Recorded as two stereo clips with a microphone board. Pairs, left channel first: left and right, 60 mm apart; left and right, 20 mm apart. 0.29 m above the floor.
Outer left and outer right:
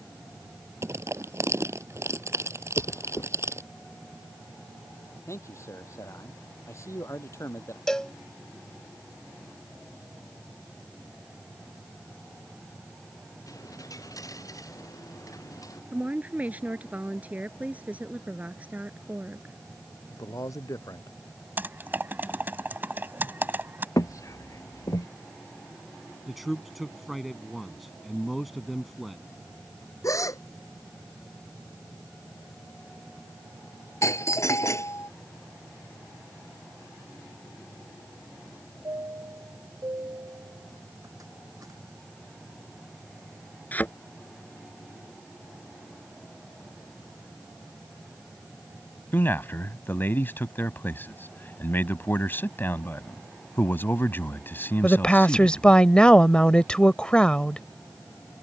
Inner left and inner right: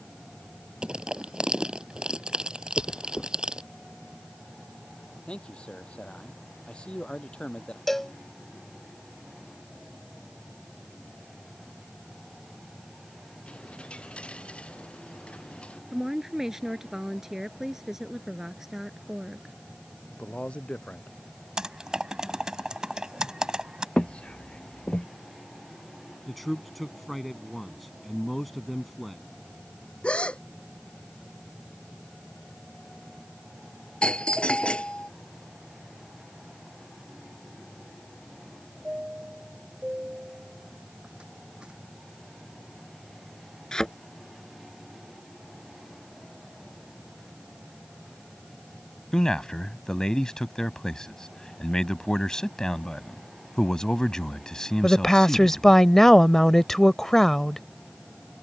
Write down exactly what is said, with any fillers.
Thank you, sir, said I. I see you are determined that... For more information or to volunteer, please visit LibriVox dot org. The laws are different. The troops took fright at once, and most of them fled. Soon after, the ladies took their places and made the porter sit down by them, who was overjoyed to see himself. For the passers-by now amounted to a crowd.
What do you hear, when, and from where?
0.8 s crushing: 45° right (ahead or behind)
2.8 s a dropped coin: 70° left (ahead or behind)
5.3 s a man speaking: 50° left (ahead or behind)
7.9 s a cowbell: 10° left (ahead or behind)
13.5 s a dropped coin: 65° left (ahead or behind)
15.9 s a woman speaking: 25° right (ahead or behind)
20.1 s a man speaking: 65° left (ahead or behind)
21.6 s typing on a keyboard: 35° right (ahead or behind)
24.0 s footsteps: 60° left (ahead or behind)
26.3 s a man speaking: centre (ahead or behind)
30.0 s a gasp: 60° left (ahead or behind)
34.0 s a doorbell: 55° left (ahead or behind)
38.8 s a chime: 65° right (ahead or behind)
43.7 s a thud: 30° left (ahead or behind)
49.1 s a man speaking: 35° left (ahead or behind)
54.8 s a woman speaking: 15° left (ahead or behind)